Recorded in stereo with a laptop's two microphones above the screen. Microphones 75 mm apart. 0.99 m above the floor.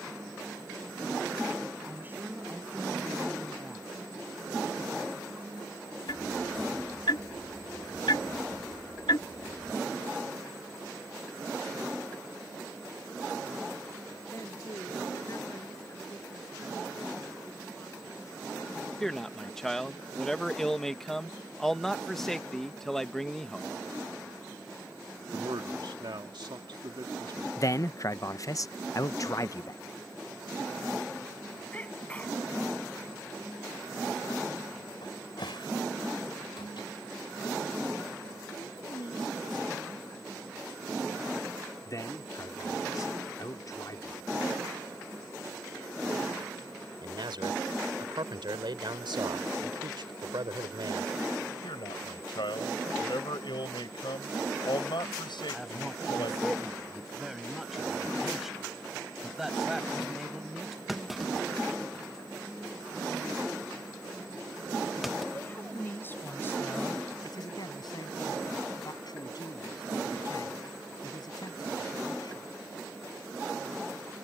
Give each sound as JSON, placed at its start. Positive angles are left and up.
{"t": 1.9, "sound": "a woman speaking", "side_deg": -25}
{"t": 6.1, "sound": "ticking", "side_deg": 75}
{"t": 14.3, "sound": "a woman speaking", "side_deg": 45}
{"t": 19.0, "sound": "a man speaking", "side_deg": 5}
{"t": 25.3, "sound": "a man speaking", "side_deg": -75}
{"t": 27.6, "sound": "a man speaking", "side_deg": 45}
{"t": 31.7, "sound": "a sneeze", "side_deg": 20}
{"t": 35.0, "sound": "a cupboard door", "side_deg": 85}
{"t": 38.6, "sound": "a woman speaking", "side_deg": 70}
{"t": 41.9, "sound": "a man speaking", "side_deg": 50}
{"t": 47.0, "sound": "a man speaking", "side_deg": -80}
{"t": 51.6, "sound": "a man speaking", "side_deg": 80}
{"t": 55.5, "sound": "a man speaking", "side_deg": -5}
{"t": 60.9, "sound": "a clunk", "side_deg": 0}
{"t": 65.3, "sound": "a woman speaking", "side_deg": 30}
{"t": 67.2, "sound": "a man speaking", "side_deg": 60}